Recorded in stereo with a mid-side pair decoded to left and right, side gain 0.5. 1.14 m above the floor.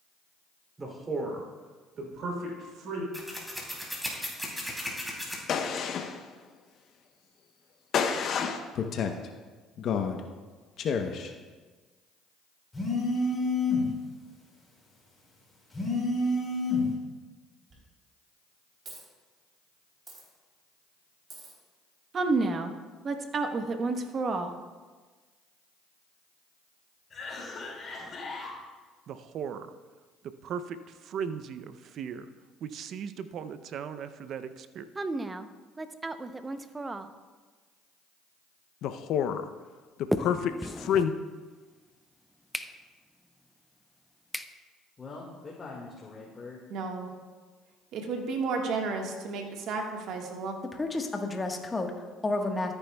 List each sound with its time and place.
0.8 s a man speaking: 25° right, 3 m; by 3.0 s 75° right, 4 m
3.1 s scissors: 5° right, 3 m
5.5 s a gunshot: 55° left, 0.9 m
8.8 s a man speaking: 55° left, 0.8 m
12.7 s a phone buzzing: 10° left, 4 m
17.7 s a dropped coin: 40° right, 3.5 m
22.1 s a woman speaking: 45° right, 1.1 m
27.1 s a cough: 40° left, 4 m
29.1 s a man speaking: 60° right, 0.6 m
35.0 s a woman speaking: 20° right, 0.7 m
38.8 s a man speaking: 65° left, 0.6 m
40.1 s a finger snap: straight ahead, 0.6 m
45.0 s a man speaking: 25° left, 1.7 m
46.7 s a woman speaking: 70° right, 1.5 m
50.6 s a woman speaking: 20° left, 1.3 m